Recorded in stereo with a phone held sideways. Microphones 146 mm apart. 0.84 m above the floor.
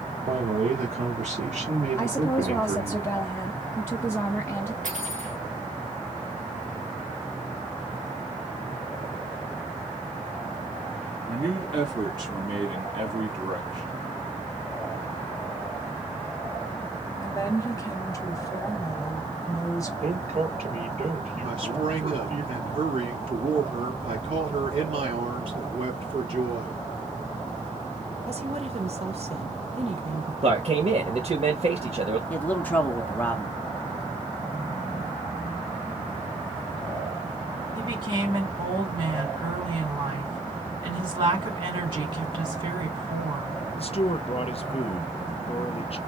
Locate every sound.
0.3 s a man speaking: 60° right (ahead or behind), 1.3 m
2.0 s a woman speaking: 20° left (ahead or behind), 0.7 m
4.8 s cutlery clinking: 70° right (ahead or behind), 1.8 m
11.3 s a man speaking: 30° right (ahead or behind), 1.4 m
17.2 s a woman speaking: 25° left (ahead or behind), 1.2 m
20.0 s a man speaking: 45° right (ahead or behind), 2 m
21.4 s a man speaking: 40° right (ahead or behind), 1.6 m
28.3 s a woman speaking: 50° right (ahead or behind), 0.9 m
30.4 s a man speaking: 50° right (ahead or behind), 1.0 m
32.3 s a man speaking: 15° left (ahead or behind), 0.9 m
37.8 s a woman speaking: 35° right (ahead or behind), 2.5 m
43.8 s a man speaking: 45° left (ahead or behind), 0.6 m